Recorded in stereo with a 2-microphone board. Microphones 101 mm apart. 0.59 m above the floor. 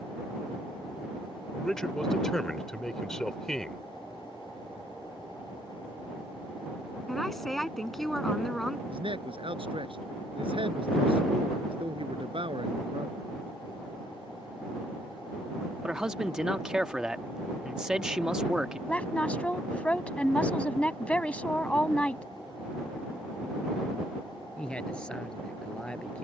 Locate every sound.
1.6 s a man speaking: 5° left (ahead or behind)
7.1 s a woman speaking: 5° left (ahead or behind)
8.9 s a man speaking: 60° right (ahead or behind)
15.8 s a man speaking: 5° right (ahead or behind)
18.9 s a woman speaking: 15° left (ahead or behind)
24.6 s a man speaking: 10° left (ahead or behind)